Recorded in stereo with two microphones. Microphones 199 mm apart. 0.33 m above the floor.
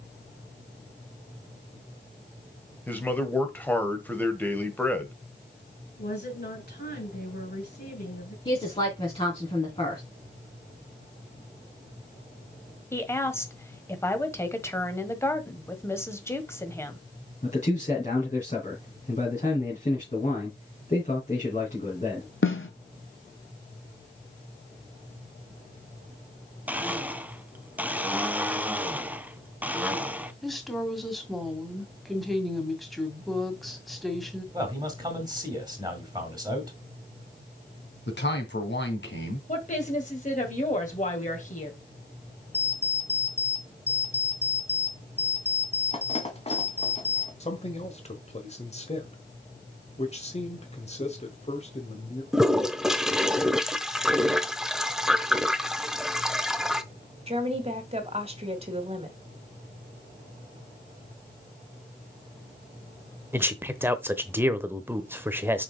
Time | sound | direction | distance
2.9 | a man speaking | 10° left (ahead or behind) | 1.6 m
6.0 | a woman speaking | 55° left (ahead or behind) | 4.5 m
8.4 | a woman speaking | 30° left (ahead or behind) | 3 m
12.9 | a woman speaking | 15° left (ahead or behind) | 1.4 m
17.4 | a man speaking | 40° left (ahead or behind) | 3.5 m
22.4 | a snare drum | 90° left | 1.3 m
26.7 | a blender | 10° right (ahead or behind) | 0.8 m
30.4 | a woman speaking | centre (ahead or behind) | 2.0 m
34.5 | a man speaking | 20° right (ahead or behind) | 2.5 m
38.1 | a man speaking | 65° left (ahead or behind) | 2.5 m
39.5 | a woman speaking | 40° left (ahead or behind) | 2 m
42.5 | an alarm clock | 30° left (ahead or behind) | 1.6 m
47.4 | a man speaking | 35° left (ahead or behind) | 1.3 m
52.3 | a toilet flushing | 5° right (ahead or behind) | 0.8 m
57.3 | a woman speaking | 30° right (ahead or behind) | 2 m
63.3 | a man speaking | 10° right (ahead or behind) | 0.9 m